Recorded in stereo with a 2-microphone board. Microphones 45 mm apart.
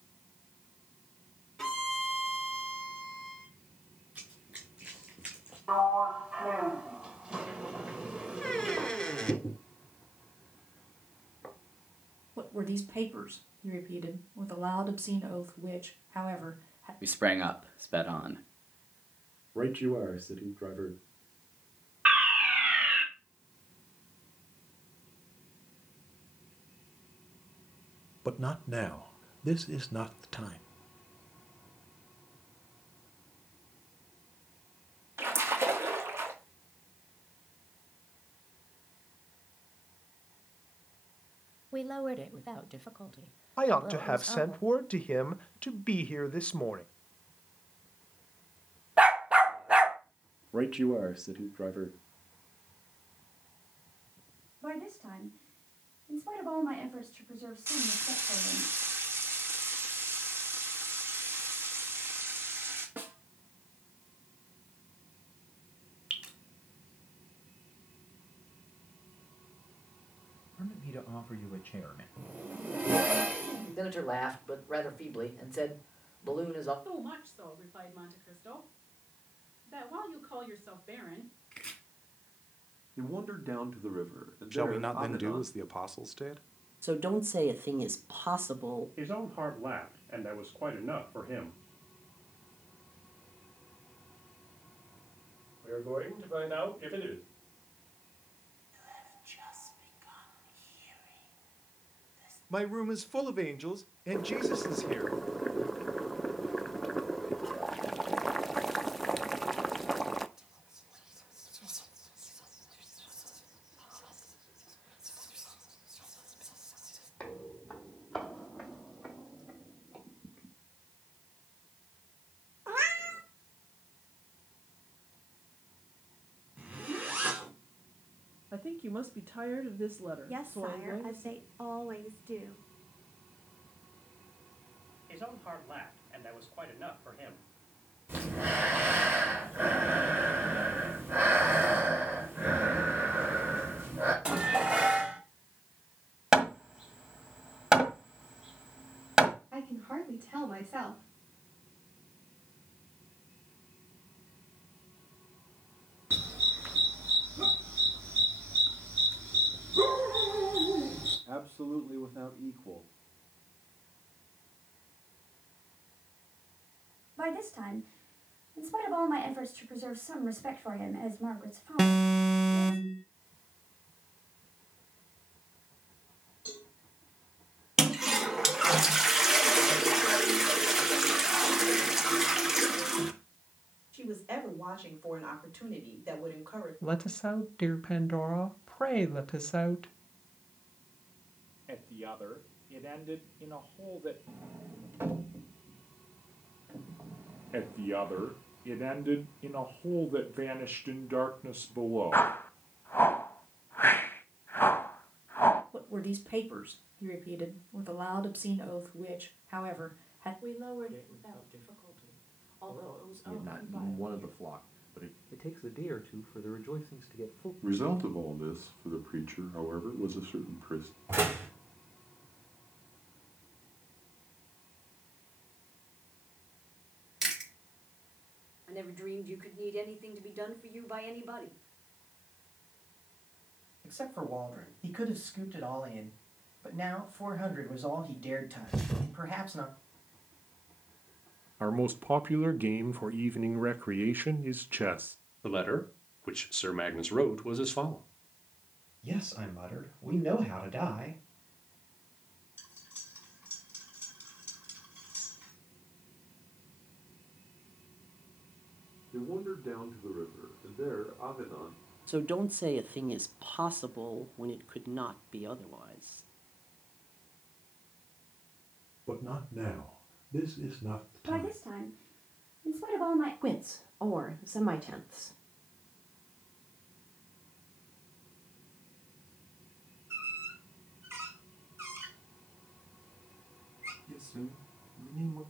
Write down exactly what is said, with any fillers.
What were these papers? He repeated, with a loud, obscene oath which, however... Had... We sprang up, sped on. Right you are, city driver. But not now. This is not the time. We lowered it without difficulty. I ought to have sent word to him to be here this morning. Right you are, city driver. By this time, in spite of all my efforts to preserve some respect for him, permit me to offer you a chair, ma'am. The miniature laughed, but rather feebly, and said, "Balloon is off." "So much so," replied Monte Cristo, "that while you call yourself Baron..." They wandered down to the river. And shall we not then do as the apostles did? So don't say a thing is possible. His own heart laughed, and that was quite enough for him. We are going to find out if it is. My room is full of angels, and Jesus is here. I think you must be tired of this letter. Yes, so sire, as they always do. His own heart laughed, and that was quite enough for him. I can hardly tell myself. Absolutely without equal. By this time, in spite of all my efforts to preserve some respect for him as Margaret's father, she was ever watching for an opportunity that would encourage. Let us out, dear Pandora. Pray let us out. At the other, it ended in a hole that... At the other, it ended in a hole that vanished in darkness below. What were these papers? He repeated, with a loud, obscene oath which, however, had... We lowered it without difficulty, although it was owned by... Not one of the flock, but it, it takes a day or two for the rejoicings to get full. Result of all this, for the preacher, however, was a certain prison. I never dreamed you could need anything to be done for you by anybody. Except for Waldron. He could have scooped it all in. But now, four hundred was all he dared touch. And perhaps not. Our most popular game for evening recreation is chess. The letter, which Sir Magnus wrote, was as follows. Yes, I muttered. We know how to die. They wandered down to the river, and there, Avedon... So don't say a thing is possible when it could not be otherwise. But not now. This is not the time. By this time, in spite of all my quints, or semi-tenths. Yes, sir. In the name of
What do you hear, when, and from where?
1.6 s a violin: 10° left (ahead or behind), 2.0 m
4.2 s running footsteps: 30° right (ahead or behind), 4.5 m; by 5.6 s 25° right (ahead or behind), 3.5 m
5.7 s a sliding door: 25° right (ahead or behind), 1.4 m
8.4 s a squeak: 15° left (ahead or behind), 1.0 m
12.4 s a woman speaking: 75° right (ahead or behind), 2 m
17.0 s a man speaking: 45° right (ahead or behind), 0.8 m
19.6 s a man speaking: 50° right (ahead or behind), 1.9 m
22.1 s a fire alarm: 30° right (ahead or behind), 1.6 m
28.2 s a man speaking: 10° left (ahead or behind), 0.7 m
35.2 s a splash: 80° right, 1.7 m
41.7 s a woman speaking: centre (ahead or behind), 0.8 m
43.6 s a man speaking: 30° left (ahead or behind), 0.5 m
49.0 s a dog barking: 25° right (ahead or behind), 1.0 m
50.5 s a man speaking: 15° right (ahead or behind), 1.1 m
54.6 s a woman speaking: 45° right (ahead or behind), 4 m
57.7 s frying: 70° right (ahead or behind), 1.7 m
63.0 s a snare drum: 45° right (ahead or behind), 1.2 m
66.1 s dripping: 25° right (ahead or behind), 1.7 m
70.6 s a man speaking: 40° left (ahead or behind), 0.9 m
72.2 s a zipper: 40° right (ahead or behind), 2 m
73.8 s a man speaking: 10° left (ahead or behind), 3.5 m
76.8 s a woman speaking: 65° right (ahead or behind), 3.5 m
81.5 s chopping: 20° left (ahead or behind), 2 m
83.0 s a man speaking: 65° right (ahead or behind), 1.6 m
84.5 s a man speaking: 10° right (ahead or behind), 0.6 m
86.8 s a woman speaking: 55° right (ahead or behind), 1.1 m
89.0 s a man speaking: 65° right (ahead or behind), 1.4 m
95.6 s a man speaking: 50° right (ahead or behind), 5.5 m
98.7 s whispering: 70° right (ahead or behind), 1.8 m
102.5 s a man speaking: centre (ahead or behind), 0.7 m
104.1 s boiling: 5° left (ahead or behind), 0.5 m
110.4 s whispering: 15° right (ahead or behind), 1.2 m
117.2 s footsteps: 25° left (ahead or behind), 1.7 m; by 120.5 s 30° right (ahead or behind), 2.5 m
122.7 s a cat meowing: 80° right, 1.7 m
126.6 s a zipper: 40° right (ahead or behind), 2 m
128.5 s a woman speaking: 50° right (ahead or behind), 0.8 m
130.3 s a woman speaking: 50° right (ahead or behind), 1.6 m
135.1 s a man speaking: 40° right (ahead or behind), 2.5 m
138.1 s breathing: 50° right (ahead or behind), 3.5 m
144.2 s dishes clattering: 30° right (ahead or behind), 1.6 m
146.3 s hammering: 15° right (ahead or behind), 1.7 m
149.5 s a woman speaking: 40° right (ahead or behind), 3.5 m
156.1 s a dog barking: 70° right (ahead or behind), 4.5 m
161.3 s a man speaking: 65° right (ahead or behind), 1.7 m
167.2 s a woman speaking: 60° right (ahead or behind), 4.5 m
171.8 s an alarm: 5° right (ahead or behind), 1.0 m
176.4 s a cowbell: 35° right (ahead or behind), 5.5 m
177.8 s a toilet flushing: 10° right (ahead or behind), 0.9 m
183.9 s a woman speaking: 55° right (ahead or behind), 5.5 m
186.8 s a woman speaking: 20° left (ahead or behind), 0.8 m
191.7 s a man speaking: 70° right (ahead or behind), 1.6 m
194.3 s a sliding door: 55° right (ahead or behind), 1.1 m
197.5 s a man speaking: 55° right (ahead or behind), 1.0 m
202.1 s a whoosh: 55° left (ahead or behind), 0.6 m
205.7 s a woman speaking: 50° right (ahead or behind), 2.0 m
210.4 s a woman speaking: 50° right (ahead or behind), 3.5 m
213.2 s a man speaking: 45° right (ahead or behind), 0.9 m
215.3 s a man speaking: 45° left (ahead or behind), 0.8 m
217.6 s a man speaking: 75° right (ahead or behind), 1.8 m
221.1 s a door slam: 65° right (ahead or behind), 4 m
227.2 s chewing: 5° right (ahead or behind), 3 m
228.7 s a woman speaking: 65° right (ahead or behind), 2.5 m
233.8 s a man speaking: 45° right (ahead or behind), 5 m
238.7 s a thud: 10° left (ahead or behind), 0.9 m
241.6 s a man speaking: 45° right (ahead or behind), 0.7 m
245.4 s a man speaking: 15° left (ahead or behind), 1.0 m
249.0 s a man speaking: 30° right (ahead or behind), 4 m
252.6 s cutlery clinking: 50° right (ahead or behind), 5.5 m
259.1 s a man speaking: 55° right (ahead or behind), 2.5 m
262.1 s a woman speaking: 40° right (ahead or behind), 0.7 m
269.1 s a man speaking: 25° right (ahead or behind), 3.5 m
271.3 s a woman speaking: 55° right (ahead or behind), 2 m
273.4 s a woman speaking: 35° right (ahead or behind), 1.0 m
280.1 s a squeak: 70° right (ahead or behind), 3 m
284.1 s a man speaking: 35° right (ahead or behind), 3.5 m